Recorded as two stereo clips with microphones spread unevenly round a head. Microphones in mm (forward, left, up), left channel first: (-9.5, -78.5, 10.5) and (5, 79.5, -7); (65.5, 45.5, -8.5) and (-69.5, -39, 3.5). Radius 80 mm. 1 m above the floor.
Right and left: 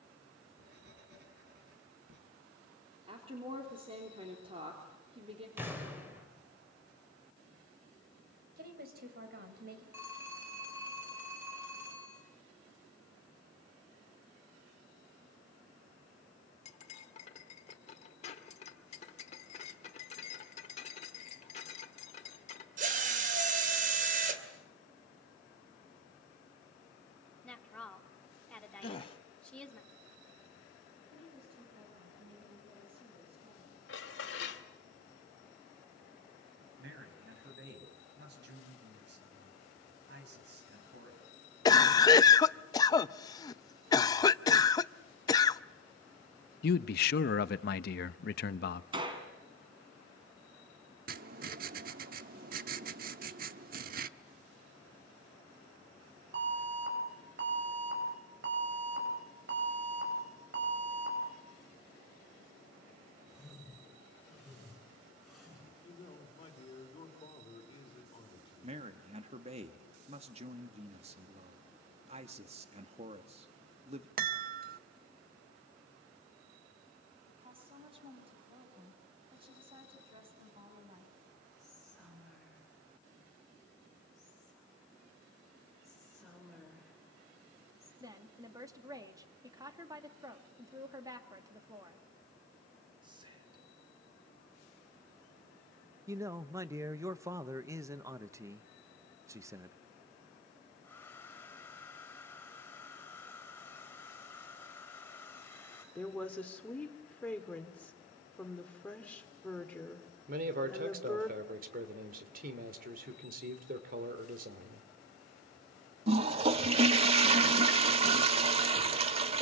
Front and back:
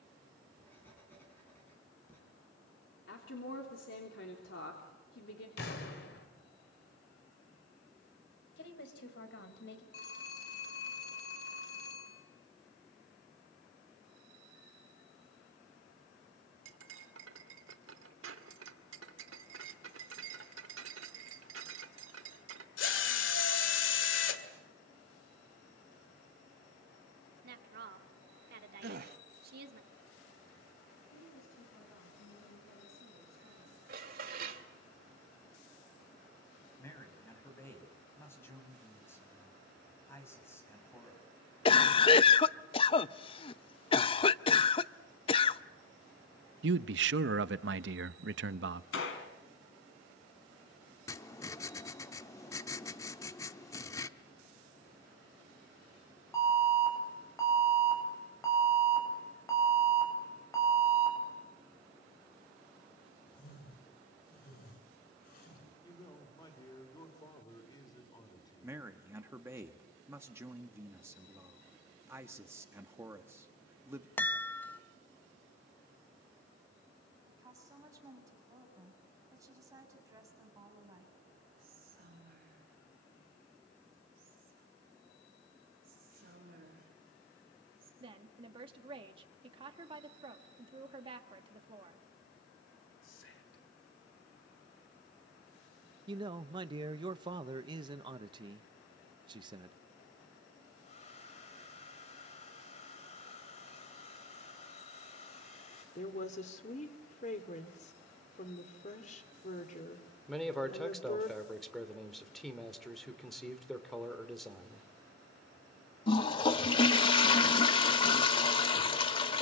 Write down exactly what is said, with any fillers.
After more of the same kind of talk, he began... Kitty was too far gone to make it... After all, added Diana, she is not... Kitty was too far gone to make any very serious comments. Mary and her babe must journey to meet someone. Isis and Cora. You'd be surer of it, my dear, returned Bob. Mary and her babe must join Venus in love. Isis and Horus live... Cost so much money to build them that she decided to dress them all alike. Summer. Summer. Then, in a burst of rage, he caught her by the throat and threw her backward to the floor. You know, my dear, your father is an oddity, she said. There was a sweet fragrance from the fresh verdure. Many of our textile birth... fabrics bear the names of tea masters who conceived their color or design.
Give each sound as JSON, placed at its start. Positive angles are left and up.
{"t": 0.6, "sound": "writing", "azimuth_deg": 110, "distance_m": 7.5}
{"t": 3.1, "sound": "a woman speaking", "azimuth_deg": 30, "distance_m": 3.0}
{"t": 5.6, "sound": "an explosion", "azimuth_deg": 5, "distance_m": 4.0}
{"t": 8.6, "sound": "a woman speaking", "azimuth_deg": 50, "distance_m": 4.0}
{"t": 9.9, "sound": "a phone ringing", "azimuth_deg": 5, "distance_m": 6.0}
{"t": 16.6, "sound": "cutlery clinking", "azimuth_deg": -145, "distance_m": 1.9}
{"t": 22.8, "sound": "a drill", "azimuth_deg": 40, "distance_m": 2.5}
{"t": 27.4, "sound": "a woman speaking", "azimuth_deg": 180, "distance_m": 2.0}
{"t": 28.8, "sound": "a gasp", "azimuth_deg": -145, "distance_m": 1.6}
{"t": 31.1, "sound": "a woman speaking", "azimuth_deg": 25, "distance_m": 9.5}
{"t": 33.9, "sound": "dishes clattering", "azimuth_deg": -110, "distance_m": 2.0}
{"t": 36.8, "sound": "a man speaking", "azimuth_deg": 110, "distance_m": 5.5}
{"t": 41.6, "sound": "a cough", "azimuth_deg": -25, "distance_m": 0.6}
{"t": 46.6, "sound": "a man speaking", "azimuth_deg": -125, "distance_m": 0.8}
{"t": 48.9, "sound": "a gunshot", "azimuth_deg": 20, "distance_m": 2.5}
{"t": 51.1, "sound": "writing", "azimuth_deg": 100, "distance_m": 0.7}
{"t": 56.3, "sound": "an alarm", "azimuth_deg": 105, "distance_m": 9.0}
{"t": 63.3, "sound": "a whoosh", "azimuth_deg": -5, "distance_m": 8.5}
{"t": 65.8, "sound": "a man speaking", "azimuth_deg": -35, "distance_m": 2.5}
{"t": 68.6, "sound": "a man speaking", "azimuth_deg": 135, "distance_m": 1.3}
{"t": 74.2, "sound": "a chime", "azimuth_deg": 110, "distance_m": 1.0}
{"t": 77.2, "sound": "a woman speaking", "azimuth_deg": 140, "distance_m": 7.0}
{"t": 81.6, "sound": "whispering", "azimuth_deg": 175, "distance_m": 3.5}
{"t": 88.0, "sound": "a woman speaking", "azimuth_deg": 150, "distance_m": 2.0}
{"t": 93.0, "sound": "whispering", "azimuth_deg": 20, "distance_m": 3.5}
{"t": 96.1, "sound": "a man speaking", "azimuth_deg": 150, "distance_m": 0.9}
{"t": 100.8, "sound": "a hair dryer", "azimuth_deg": -15, "distance_m": 5.5}
{"t": 106.0, "sound": "a woman speaking", "azimuth_deg": -15, "distance_m": 2.5}
{"t": 110.3, "sound": "a man speaking", "azimuth_deg": 120, "distance_m": 2.5}
{"t": 116.1, "sound": "a toilet flushing", "azimuth_deg": 65, "distance_m": 0.7}